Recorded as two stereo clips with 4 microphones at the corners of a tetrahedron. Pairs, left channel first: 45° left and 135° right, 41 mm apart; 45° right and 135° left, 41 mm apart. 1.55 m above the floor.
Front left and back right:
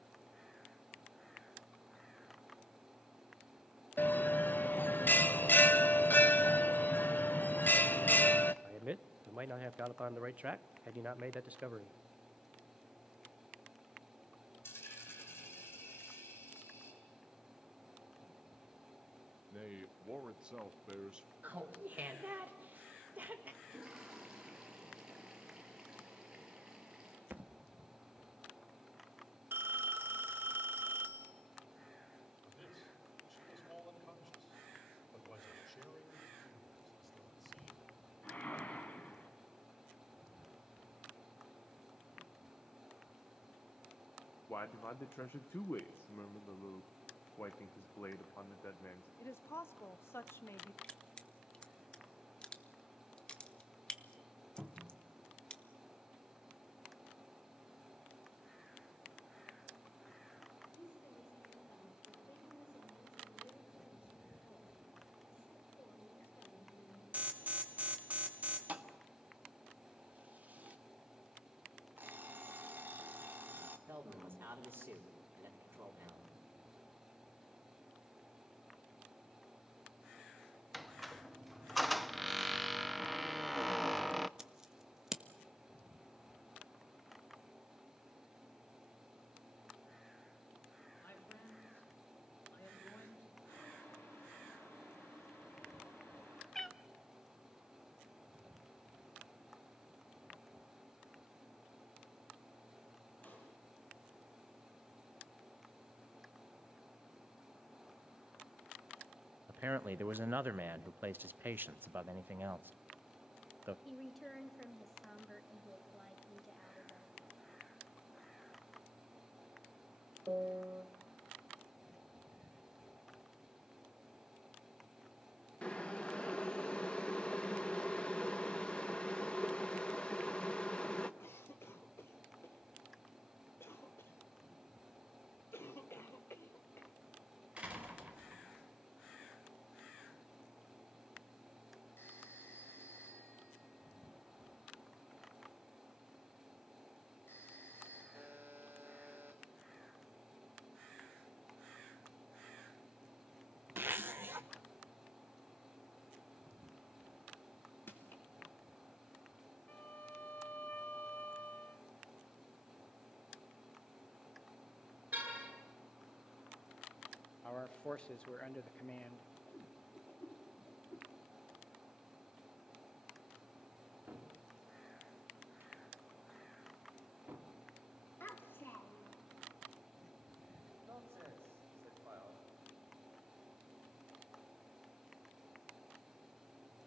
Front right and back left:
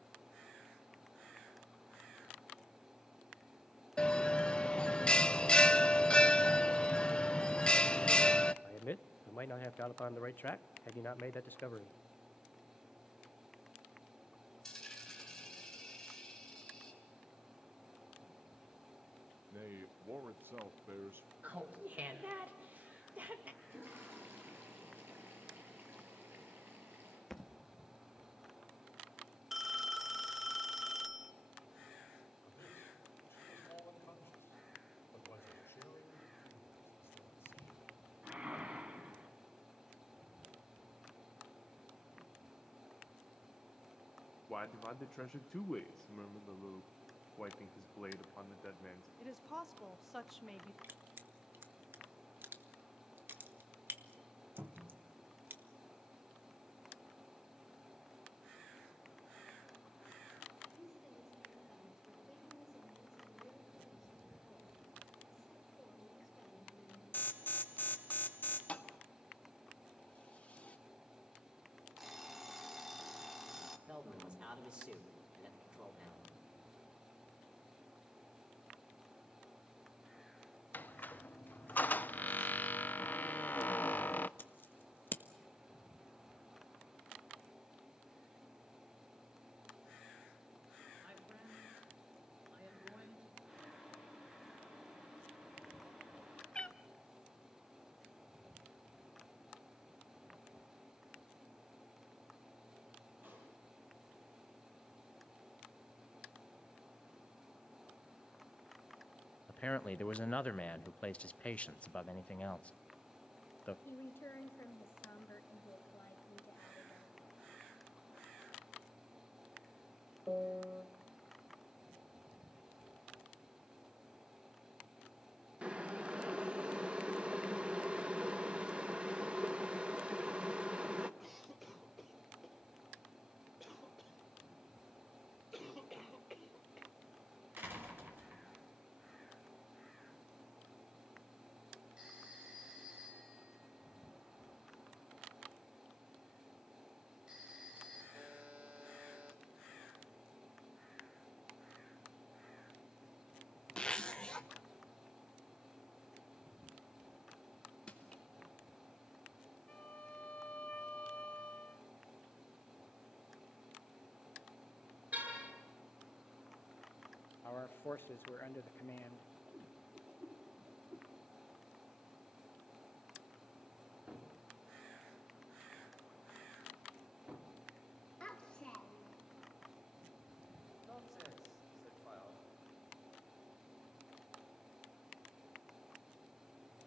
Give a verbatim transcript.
I admit, I might not have got upon the right track had you not made that discovery. Nay, war itself bears... Oh, yeah, that... that... Why divide the treasure two ways? Murmured the little, wiping his blade upon the dead man's. It is possible such may be. Feldman was out of his suit and at the control panel. My friend, I am going to... Apparently, there was another man who placed his patience above anything else. The he returned from his somber and his life into outer Our forces were under the command. Nonsense, said Cloud.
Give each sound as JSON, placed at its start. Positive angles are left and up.
{"t": 4.0, "sound": "a bell", "azimuth_deg": 15, "distance_m": 0.5}
{"t": 8.6, "sound": "a man speaking", "azimuth_deg": -80, "distance_m": 0.8}
{"t": 14.6, "sound": "a dropped coin", "azimuth_deg": 35, "distance_m": 6.5}
{"t": 19.5, "sound": "a man speaking", "azimuth_deg": 155, "distance_m": 1.0}
{"t": 21.4, "sound": "laughter", "azimuth_deg": 180, "distance_m": 2.5}
{"t": 23.6, "sound": "a toilet flushing", "azimuth_deg": 155, "distance_m": 5.0}
{"t": 27.3, "sound": "a thud", "azimuth_deg": -125, "distance_m": 1.2}
{"t": 29.5, "sound": "a phone ringing", "azimuth_deg": -145, "distance_m": 1.1}
{"t": 32.4, "sound": "a man speaking", "azimuth_deg": -45, "distance_m": 5.5}
{"t": 38.2, "sound": "a whoosh", "azimuth_deg": 85, "distance_m": 2.5}
{"t": 44.5, "sound": "a man speaking", "azimuth_deg": 30, "distance_m": 1.0}
{"t": 49.2, "sound": "a woman speaking", "azimuth_deg": 50, "distance_m": 1.0}
{"t": 50.8, "sound": "crushing", "azimuth_deg": 110, "distance_m": 1.4}
{"t": 54.6, "sound": "a cupboard door", "azimuth_deg": 140, "distance_m": 1.7}
{"t": 60.7, "sound": "a woman speaking", "azimuth_deg": 50, "distance_m": 8.0}
{"t": 67.1, "sound": "an alarm", "azimuth_deg": -85, "distance_m": 2.5}
{"t": 68.7, "sound": "a thud", "azimuth_deg": -95, "distance_m": 1.6}
{"t": 72.0, "sound": "an alarm clock", "azimuth_deg": -145, "distance_m": 1.6}
{"t": 73.9, "sound": "a man speaking", "azimuth_deg": -165, "distance_m": 4.5}
{"t": 80.7, "sound": "a squeak", "azimuth_deg": -45, "distance_m": 0.6}
{"t": 84.4, "sound": "scissors", "azimuth_deg": -60, "distance_m": 1.2}
{"t": 91.0, "sound": "a man speaking", "azimuth_deg": 80, "distance_m": 4.0}
{"t": 93.5, "sound": "boiling", "azimuth_deg": 65, "distance_m": 7.5}
{"t": 96.5, "sound": "a cat meowing", "azimuth_deg": -25, "distance_m": 0.9}
{"t": 103.2, "sound": "a pop", "azimuth_deg": 95, "distance_m": 7.5}
{"t": 109.5, "sound": "a man speaking", "azimuth_deg": -100, "distance_m": 0.7}
{"t": 113.8, "sound": "a woman speaking", "azimuth_deg": -45, "distance_m": 3.0}
{"t": 120.3, "sound": "a piano", "azimuth_deg": 180, "distance_m": 2.0}
{"t": 125.6, "sound": "boiling", "azimuth_deg": 90, "distance_m": 0.9}
{"t": 131.2, "sound": "a cough", "azimuth_deg": 50, "distance_m": 1.7}
{"t": 137.6, "sound": "a door slam", "azimuth_deg": 165, "distance_m": 5.0}
{"t": 142.0, "sound": "a phone ringing", "azimuth_deg": 65, "distance_m": 5.5}
{"t": 148.1, "sound": "a buzzer", "azimuth_deg": -170, "distance_m": 4.0}
{"t": 153.8, "sound": "a zipper", "azimuth_deg": -110, "distance_m": 1.1}
{"t": 157.9, "sound": "crushing", "azimuth_deg": 20, "distance_m": 2.5}
{"t": 159.7, "sound": "a violin", "azimuth_deg": 5, "distance_m": 0.8}
{"t": 165.1, "sound": "a car horn", "azimuth_deg": 180, "distance_m": 10.0}
{"t": 167.4, "sound": "a man speaking", "azimuth_deg": -20, "distance_m": 0.8}
{"t": 169.5, "sound": "a whoosh", "azimuth_deg": 80, "distance_m": 3.0}
{"t": 174.1, "sound": "a cupboard door", "azimuth_deg": -175, "distance_m": 4.0}
{"t": 178.2, "sound": "a child speaking", "azimuth_deg": 20, "distance_m": 2.5}
{"t": 180.8, "sound": "a man speaking", "azimuth_deg": -140, "distance_m": 4.0}